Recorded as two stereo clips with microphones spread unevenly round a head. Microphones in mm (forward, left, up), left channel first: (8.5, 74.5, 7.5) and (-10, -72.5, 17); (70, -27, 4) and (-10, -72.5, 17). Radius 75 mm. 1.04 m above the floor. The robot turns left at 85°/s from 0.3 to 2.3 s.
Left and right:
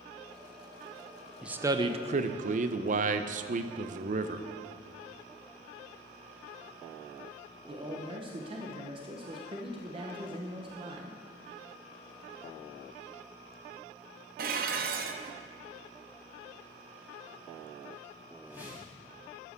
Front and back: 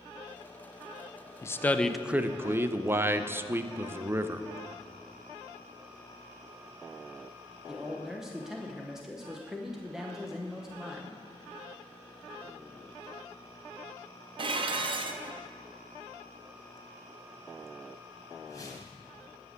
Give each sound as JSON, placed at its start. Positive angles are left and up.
{"t": 1.4, "sound": "a man speaking", "azimuth_deg": -10, "distance_m": 0.6}
{"t": 7.7, "sound": "a man speaking", "azimuth_deg": -60, "distance_m": 0.9}
{"t": 14.4, "sound": "dishes clattering", "azimuth_deg": -125, "distance_m": 0.7}
{"t": 18.5, "sound": "a whoosh", "azimuth_deg": -20, "distance_m": 1.8}